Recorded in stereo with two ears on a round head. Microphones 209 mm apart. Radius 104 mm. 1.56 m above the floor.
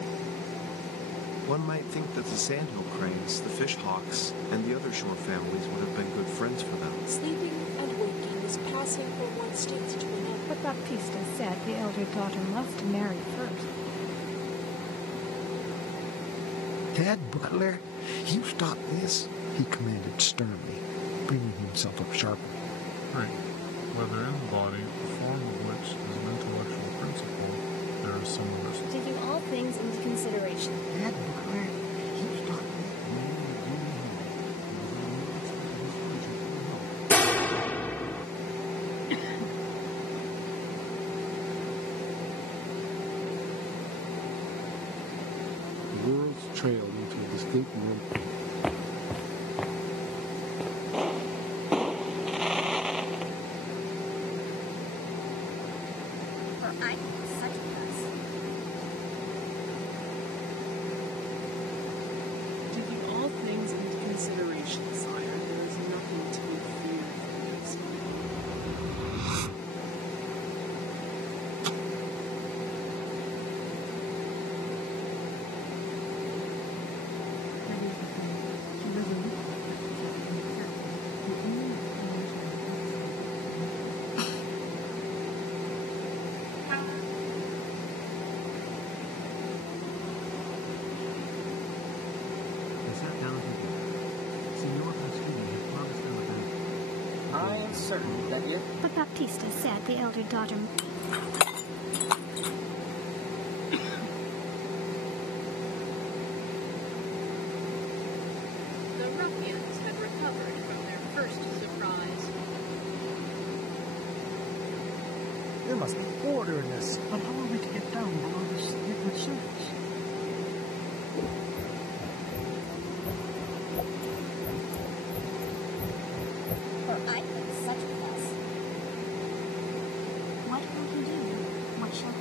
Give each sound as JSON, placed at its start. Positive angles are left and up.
{"t": 1.5, "sound": "a man speaking", "side_deg": 65}
{"t": 7.1, "sound": "a woman speaking", "side_deg": 20}
{"t": 10.5, "sound": "a woman speaking", "side_deg": 0}
{"t": 16.9, "sound": "a man speaking", "side_deg": 85}
{"t": 23.1, "sound": "a man speaking", "side_deg": 65}
{"t": 28.9, "sound": "a woman speaking", "side_deg": 30}
{"t": 30.9, "sound": "a man speaking", "side_deg": 5}
{"t": 33.0, "sound": "a man speaking", "side_deg": 55}
{"t": 37.1, "sound": "a door slam", "side_deg": 10}
{"t": 39.1, "sound": "a cough", "side_deg": 55}
{"t": 45.9, "sound": "a man speaking", "side_deg": -70}
{"t": 48.1, "sound": "footsteps", "side_deg": 0}
{"t": 50.9, "sound": "a pop", "side_deg": -5}
{"t": 56.6, "sound": "a woman speaking", "side_deg": 55}
{"t": 62.7, "sound": "a woman speaking", "side_deg": -55}
{"t": 68.1, "sound": "a whoosh", "side_deg": -90}
{"t": 71.7, "sound": "a microwave", "side_deg": -75}
{"t": 77.7, "sound": "a woman speaking", "side_deg": 55}
{"t": 84.2, "sound": "a snare drum", "side_deg": 80}
{"t": 86.7, "sound": "a trumpet", "side_deg": -75}
{"t": 92.9, "sound": "a man speaking", "side_deg": 90}
{"t": 97.3, "sound": "a man speaking", "side_deg": -20}
{"t": 98.8, "sound": "a woman speaking", "side_deg": -55}
{"t": 100.8, "sound": "breaking glass", "side_deg": 80}
{"t": 103.7, "sound": "a cough", "side_deg": 60}
{"t": 108.9, "sound": "a woman speaking", "side_deg": -45}
{"t": 115.7, "sound": "a man speaking", "side_deg": -15}
{"t": 117.1, "sound": "a man speaking", "side_deg": -5}
{"t": 121.2, "sound": "scissors", "side_deg": 30}
{"t": 126.9, "sound": "a woman speaking", "side_deg": 20}
{"t": 130.5, "sound": "a woman speaking", "side_deg": 85}